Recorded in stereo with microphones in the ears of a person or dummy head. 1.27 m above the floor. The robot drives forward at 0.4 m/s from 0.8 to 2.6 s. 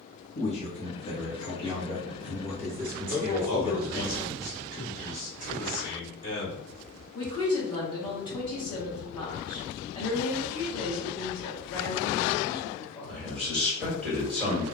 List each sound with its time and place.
0.3 s a man speaking: 35° left (ahead or behind), 0.9 m; by 4.1 s 20° left (ahead or behind), 1.5 m
3.1 s a man speaking: 60° left (ahead or behind), 1.3 m
7.2 s a woman speaking: 25° left (ahead or behind), 1.1 m
13.1 s a man speaking: 5° left (ahead or behind), 1.8 m